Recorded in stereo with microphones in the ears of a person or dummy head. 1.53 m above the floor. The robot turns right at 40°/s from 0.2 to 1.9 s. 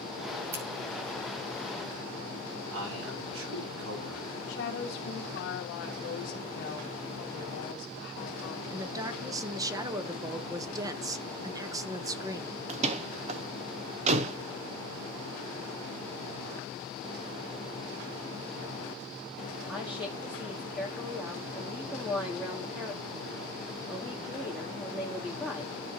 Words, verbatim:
I am the true Cobra. Shadows from afar lie rose and fell on the walls of the hall. And the darkness in the shadow of the bulb was dense, an excellent screen. I shake the seeds carefully out and leave them lying round the parapet. A week later, when they will be ripe,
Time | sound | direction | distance
0.5 | scissors | 10° right (ahead or behind) | 1.2 m
2.7 | a man speaking | 80° right | 7 m
4.5 | a woman speaking | 70° left (ahead or behind) | 2 m
8.7 | a woman speaking | 20° right (ahead or behind) | 1.0 m
12.7 | a door slam | 40° right (ahead or behind) | 0.9 m
19.7 | a woman speaking | 5° left (ahead or behind) | 2.5 m